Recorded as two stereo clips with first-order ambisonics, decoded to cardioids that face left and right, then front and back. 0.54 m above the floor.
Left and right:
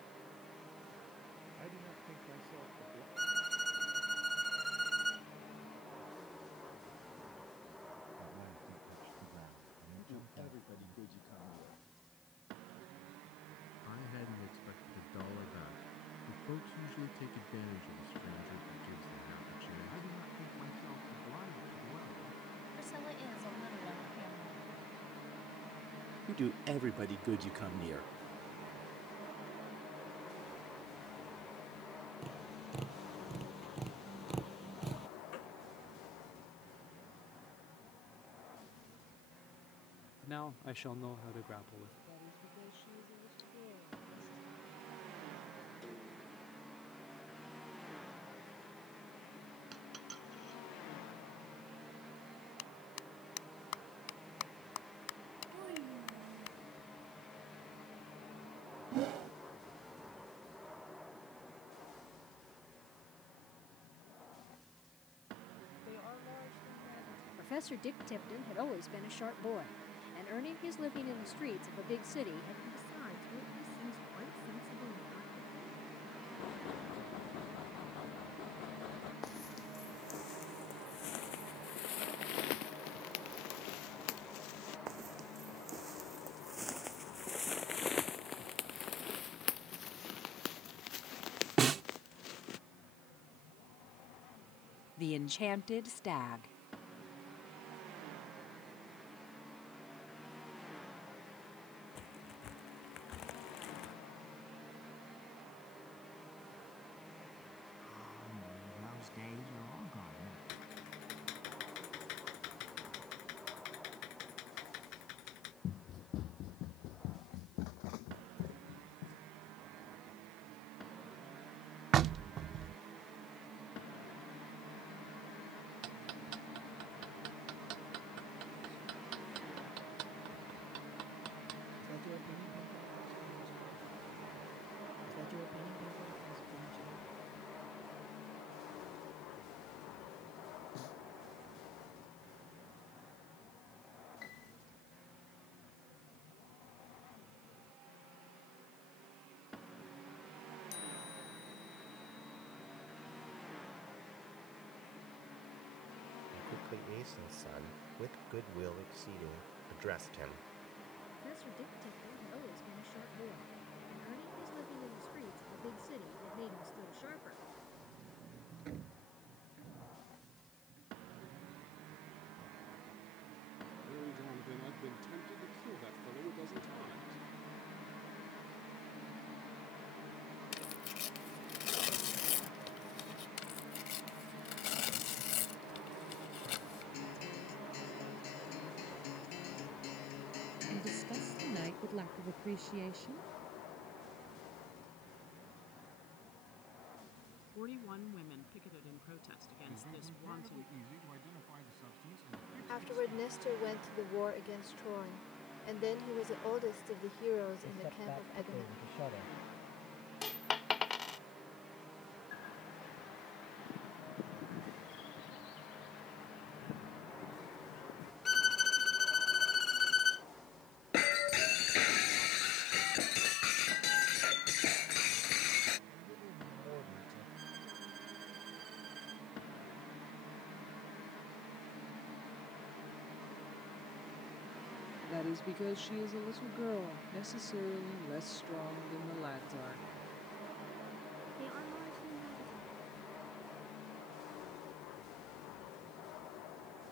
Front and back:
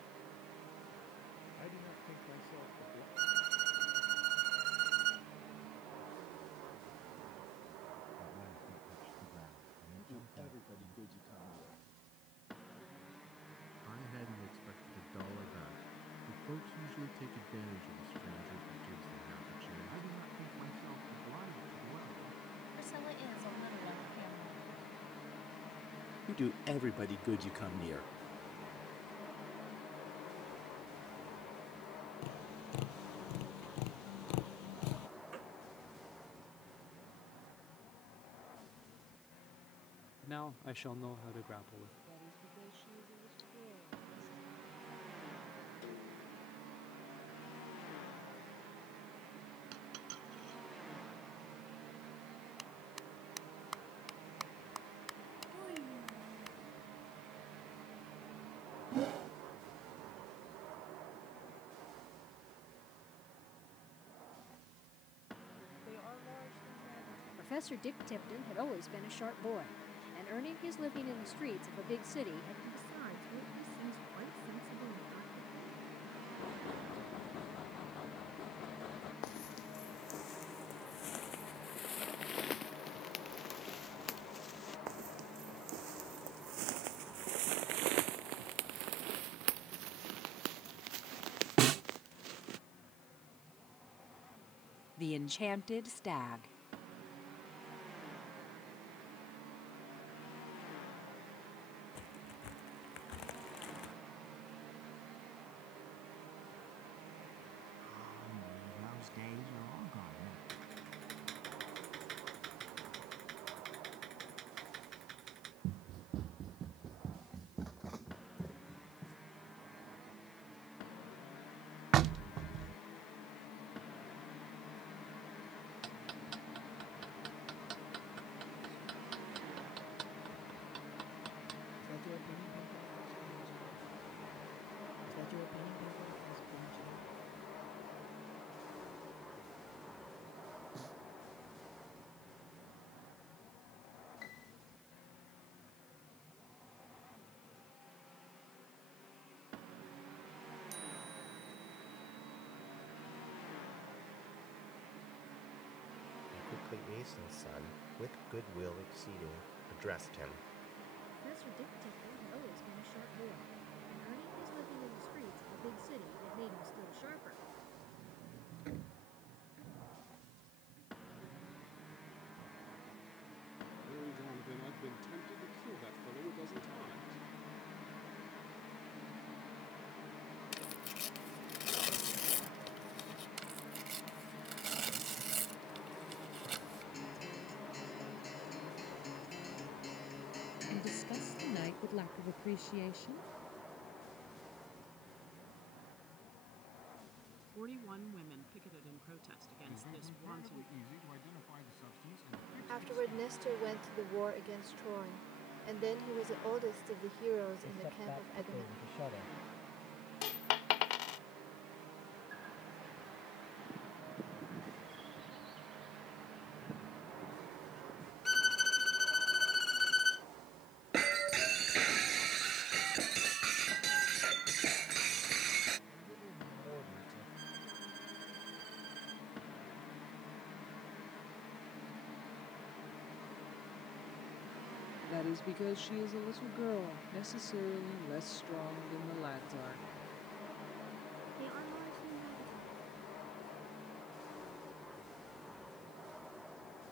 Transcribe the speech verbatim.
I do not think myself a bit. But when he touched the ground, and jumped out, everybody good you come here. I hadn't expected a dollar back, but folks usually take advantage of a stranger who gives them half a chance. I do not think myself obliged to dwell. Priscilla is a little on camera. You do everybody good you come near. Now I shall know how to grapple with it. That is because she is a little scared. They are largely magic. Professor Dick Tipton had always been a sharp boy, and earning his living in the streets of a big city had been besides what he seems quite sensible and practical. The Enchanted Stag. Days are all gone now. Is that your opinion, Is that your opinion, Mason's son, with goodwill exceeding, addressed him. Professor Dick Tipton had always been a sharp boy, and earning his living in the streets of a big city had made him still sharper. Really, Donovan, I've been tempted to kill that fellow a dozen times. Discuss the night with lack of appreciation. Forty-one women picketed in protest against this wanton. Easy to identify the substance and afterward, Nestor went to the war against Troy, and then he was the oldest of the heroes in the camp of Agamemnon. That is because she is a little girl, necessarily less strong than the lads are. They are largely magical.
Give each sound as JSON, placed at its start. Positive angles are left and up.
{"t": 1.6, "sound": "a man speaking", "azimuth_deg": -20}
{"t": 3.2, "sound": "a violin", "azimuth_deg": -175}
{"t": 8.2, "sound": "a man speaking", "azimuth_deg": -115}
{"t": 10.0, "sound": "a man speaking", "azimuth_deg": 80}
{"t": 13.8, "sound": "a man speaking", "azimuth_deg": 100}
{"t": 19.9, "sound": "a man speaking", "azimuth_deg": 150}
{"t": 22.8, "sound": "a woman speaking", "azimuth_deg": 15}
{"t": 26.3, "sound": "a man speaking", "azimuth_deg": -55}
{"t": 32.2, "sound": "tapping", "azimuth_deg": -15}
{"t": 35.3, "sound": "a gunshot", "azimuth_deg": 115}
{"t": 40.2, "sound": "a man speaking", "azimuth_deg": 55}
{"t": 42.0, "sound": "a woman speaking", "azimuth_deg": 110}
{"t": 43.4, "sound": "cutlery clinking", "azimuth_deg": 55}
{"t": 45.8, "sound": "a snare drum", "azimuth_deg": 0}
{"t": 49.7, "sound": "a dropped coin", "azimuth_deg": -155}
{"t": 52.6, "sound": "a clap", "azimuth_deg": 95}
{"t": 55.5, "sound": "a child speaking", "azimuth_deg": -115}
{"t": 58.9, "sound": "a whoosh", "azimuth_deg": -130}
{"t": 65.8, "sound": "a woman speaking", "azimuth_deg": 65}
{"t": 67.4, "sound": "a woman speaking", "azimuth_deg": 55}
{"t": 72.6, "sound": "a woman speaking", "azimuth_deg": 170}
{"t": 76.4, "sound": "knocking", "azimuth_deg": 50}
{"t": 79.2, "sound": "footsteps", "azimuth_deg": 20}
{"t": 84.9, "sound": "footsteps", "azimuth_deg": -135}
{"t": 91.6, "sound": "a snare drum", "azimuth_deg": -150}
{"t": 95.0, "sound": "a woman speaking", "azimuth_deg": 65}
{"t": 102.0, "sound": "a crack", "azimuth_deg": 40}
{"t": 107.8, "sound": "a man speaking", "azimuth_deg": 180}
{"t": 110.5, "sound": "typing on a keyboard", "azimuth_deg": 120}
{"t": 115.6, "sound": "running footsteps", "azimuth_deg": 145}
{"t": 121.9, "sound": "knocking", "azimuth_deg": -135}
{"t": 125.8, "sound": "ticking", "azimuth_deg": -125}
{"t": 131.8, "sound": "a man speaking", "azimuth_deg": -55}
{"t": 135.1, "sound": "a man speaking", "azimuth_deg": -20}
{"t": 140.8, "sound": "a snare drum", "azimuth_deg": 105}
{"t": 144.2, "sound": "a piano", "azimuth_deg": 40}
{"t": 150.7, "sound": "a chime", "azimuth_deg": 115}
{"t": 156.3, "sound": "a man speaking", "azimuth_deg": -105}
{"t": 161.1, "sound": "a woman speaking", "azimuth_deg": 150}
{"t": 167.7, "sound": "a sliding door", "azimuth_deg": -150}
{"t": 173.8, "sound": "a man speaking", "azimuth_deg": -90}
{"t": 180.5, "sound": "tearing paper", "azimuth_deg": 50}
{"t": 183.4, "sound": "tearing paper", "azimuth_deg": 120}
{"t": 186.9, "sound": "a guitar", "azimuth_deg": 80}
{"t": 190.7, "sound": "a woman speaking", "azimuth_deg": -20}
{"t": 197.6, "sound": "a woman speaking", "azimuth_deg": 110}
{"t": 199.7, "sound": "a man speaking", "azimuth_deg": -30}
{"t": 202.7, "sound": "a woman speaking", "azimuth_deg": 130}
{"t": 207.6, "sound": "a man speaking", "azimuth_deg": 60}
{"t": 210.2, "sound": "a dropped coin", "azimuth_deg": 20}
{"t": 212.3, "sound": "a bird", "azimuth_deg": 105}
{"t": 218.2, "sound": "a violin", "azimuth_deg": 70}
{"t": 220.9, "sound": "breaking glass", "azimuth_deg": 125}
{"t": 225.9, "sound": "a man speaking", "azimuth_deg": -95}
{"t": 227.4, "sound": "a violin", "azimuth_deg": -150}
{"t": 235.1, "sound": "a woman speaking", "azimuth_deg": 15}
{"t": 241.4, "sound": "a woman speaking", "azimuth_deg": -150}